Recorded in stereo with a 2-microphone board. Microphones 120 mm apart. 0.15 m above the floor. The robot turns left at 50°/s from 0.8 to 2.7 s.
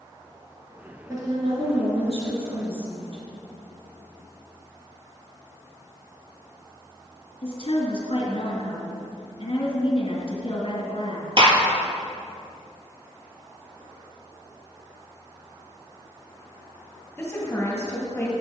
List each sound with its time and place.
1.1 s a woman speaking: 35° right, 2.5 m; by 3.2 s 115° right, 2.5 m
7.4 s a woman speaking: 50° left (ahead or behind), 1.9 m
11.4 s a gunshot: 45° right (ahead or behind), 1.1 m
17.2 s a woman speaking: 15° left (ahead or behind), 2.5 m